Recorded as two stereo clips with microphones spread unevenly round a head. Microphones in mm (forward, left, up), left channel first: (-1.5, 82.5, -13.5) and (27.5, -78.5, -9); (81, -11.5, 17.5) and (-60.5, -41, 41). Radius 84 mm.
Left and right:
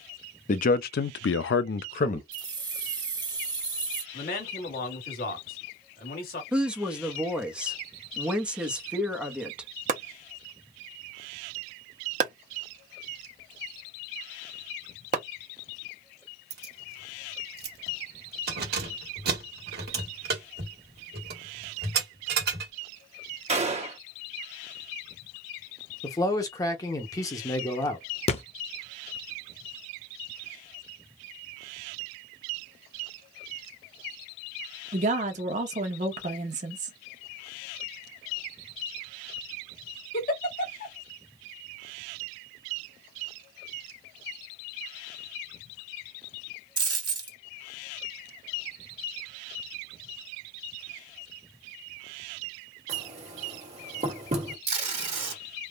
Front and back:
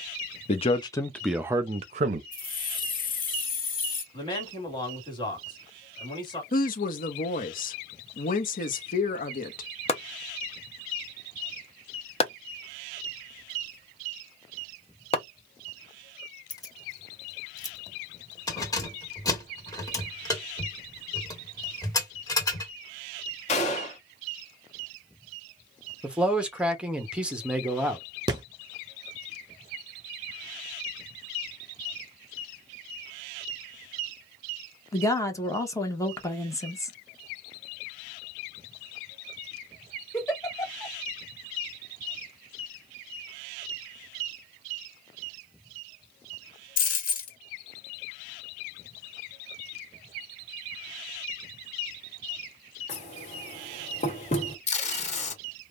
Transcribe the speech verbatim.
They judged him to be a hardened criminal. The man came along with his ox, and when he saw... Whose was the voice? Whence his fear of it? The floe is cracking and pieces may go out. The gods were also invoked by incense.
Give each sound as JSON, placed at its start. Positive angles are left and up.
{"t": 0.5, "sound": "a man speaking", "azimuth_deg": 55, "distance_m": 0.7}
{"t": 2.3, "sound": "keys jangling", "azimuth_deg": -15, "distance_m": 1.5}
{"t": 4.1, "sound": "a man speaking", "azimuth_deg": 70, "distance_m": 1.9}
{"t": 6.5, "sound": "a woman speaking", "azimuth_deg": 5, "distance_m": 0.9}
{"t": 9.9, "sound": "chopping", "azimuth_deg": -35, "distance_m": 0.8}
{"t": 16.5, "sound": "keys jangling", "azimuth_deg": -55, "distance_m": 1.5}
{"t": 23.5, "sound": "a gunshot", "azimuth_deg": -30, "distance_m": 1.4}
{"t": 26.0, "sound": "a man speaking", "azimuth_deg": 95, "distance_m": 0.8}
{"t": 28.3, "sound": "a thud", "azimuth_deg": 140, "distance_m": 0.6}
{"t": 34.9, "sound": "a woman speaking", "azimuth_deg": -45, "distance_m": 1.1}
{"t": 40.1, "sound": "a giggle", "azimuth_deg": 70, "distance_m": 1.7}
{"t": 46.8, "sound": "a dropped coin", "azimuth_deg": -20, "distance_m": 1.7}
{"t": 52.9, "sound": "knocking", "azimuth_deg": -30, "distance_m": 1.7}
{"t": 54.7, "sound": "tape being pulled", "azimuth_deg": -30, "distance_m": 2.0}